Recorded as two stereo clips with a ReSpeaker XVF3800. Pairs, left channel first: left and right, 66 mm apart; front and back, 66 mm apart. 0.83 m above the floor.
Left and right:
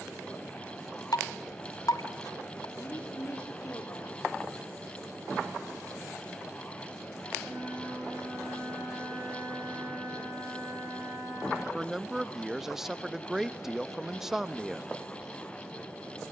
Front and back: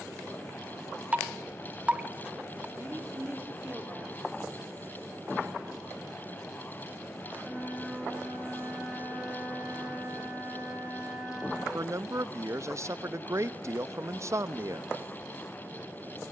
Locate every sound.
1.1 s dripping: 110° left, 1.2 m
2.8 s a woman speaking: 125° left, 3 m
7.4 s a flute: 95° right, 9 m
11.7 s a man speaking: 170° right, 0.9 m